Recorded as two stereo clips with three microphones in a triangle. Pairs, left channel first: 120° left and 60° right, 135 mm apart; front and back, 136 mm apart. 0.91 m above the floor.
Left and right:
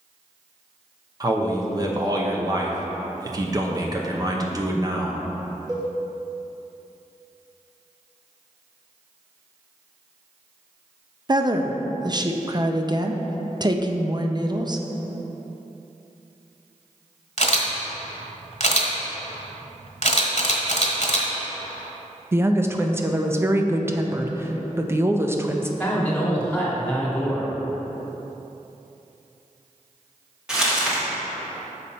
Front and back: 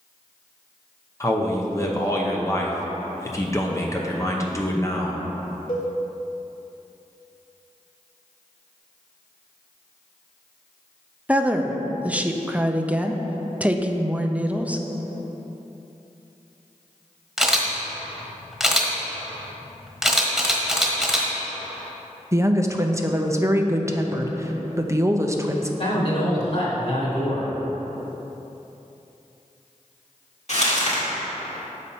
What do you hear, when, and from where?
1.2 s a man speaking: 40° right, 0.8 m
5.7 s a cowbell: straight ahead, 2 m
11.3 s a woman speaking: 105° right, 0.5 m
17.4 s a camera shutter: 90° left, 1.2 m
22.3 s a woman speaking: 120° right, 0.6 m
25.8 s a man speaking: 40° left, 2 m
30.5 s crumpling: 25° left, 2 m